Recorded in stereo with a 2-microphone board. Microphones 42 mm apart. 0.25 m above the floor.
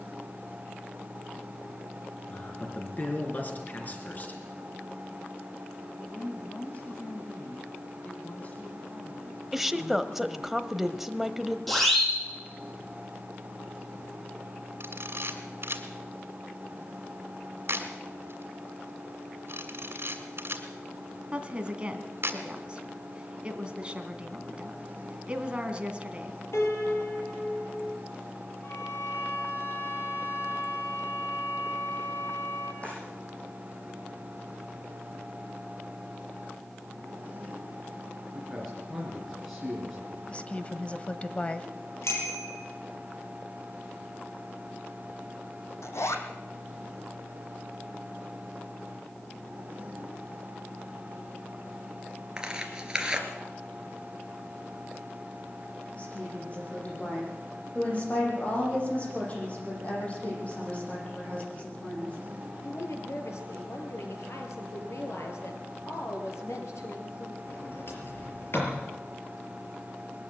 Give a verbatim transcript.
Uh, but the bill must pass first. If she felt such confidence in my goodness. That's his again, said the officer. It was the Cheverdino Lieutenant. It was ours yesterday. This came from his afflicted wife. Who, in spite of all his misfortunes, would ever speak with some respect of her husband's employment. He waited nervously, wondering if Hyacinth would realize that all was meant to include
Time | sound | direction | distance
2.3 | a man speaking | 40° left (ahead or behind) | 4 m
6.0 | a woman speaking | 30° left (ahead or behind) | 2 m
9.5 | a woman speaking | 5° right (ahead or behind) | 0.9 m
11.7 | a siren | 5° left (ahead or behind) | 9.5 m
14.8 | a camera shutter | 60° right (ahead or behind) | 2.5 m
21.3 | a woman speaking | 25° right (ahead or behind) | 2 m
26.5 | a piano | 75° left (ahead or behind) | 5 m
28.6 | a violin | 60° left (ahead or behind) | 3 m
32.8 | a drawer | 30° left (ahead or behind) | 9.5 m
38.3 | a man speaking | centre (ahead or behind) | 4 m
40.3 | a woman speaking | 25° left (ahead or behind) | 1.3 m
42.0 | a bicycle bell | 65° left (ahead or behind) | 4.5 m
45.8 | a zipper | 80° left | 1.9 m
52.4 | tearing paper | 15° right (ahead or behind) | 2.5 m
55.9 | a woman speaking | 30° left (ahead or behind) | 10 m
62.6 | a woman speaking | 75° left (ahead or behind) | 4.5 m
67.5 | a sliding door | 55° left (ahead or behind) | 5.5 m